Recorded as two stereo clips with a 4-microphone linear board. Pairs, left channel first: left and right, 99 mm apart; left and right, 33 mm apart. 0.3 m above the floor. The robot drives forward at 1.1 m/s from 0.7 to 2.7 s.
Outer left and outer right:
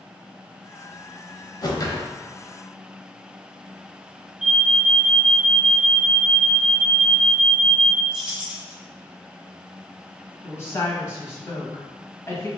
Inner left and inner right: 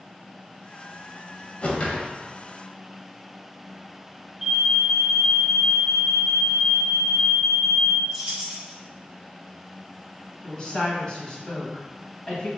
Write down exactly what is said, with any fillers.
It was silence who spoke, and people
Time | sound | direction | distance
1.6 | a whoosh | 40° left (ahead or behind) | 0.8 m
4.4 | an alarm | 10° right (ahead or behind) | 0.8 m
8.1 | keys jangling | 10° right (ahead or behind) | 1.5 m
10.4 | a woman speaking | 30° left (ahead or behind) | 1.5 m